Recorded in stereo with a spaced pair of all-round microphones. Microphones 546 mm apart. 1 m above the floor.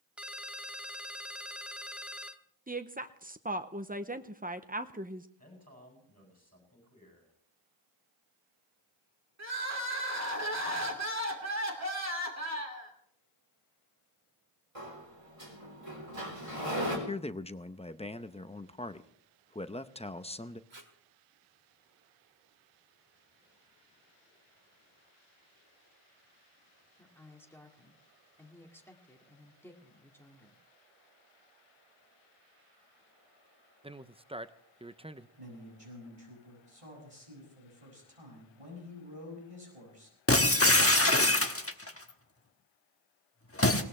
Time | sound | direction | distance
0.2 | a ringtone | centre (ahead or behind) | 0.7 m
2.7 | a woman speaking | 15° right (ahead or behind) | 0.6 m
5.4 | a man speaking | 15° left (ahead or behind) | 8 m
9.4 | crying | 30° right (ahead or behind) | 2.5 m
14.8 | a sliding door | 75° right (ahead or behind) | 3.5 m
17.1 | a man speaking | 10° left (ahead or behind) | 0.7 m
20.7 | tape being pulled | 50° right (ahead or behind) | 1.8 m
27.0 | a woman speaking | 5° left (ahead or behind) | 2.0 m
33.8 | a man speaking | 10° right (ahead or behind) | 0.5 m
35.4 | a man speaking | 85° right | 6.5 m
40.3 | breaking glass | 25° left (ahead or behind) | 1.1 m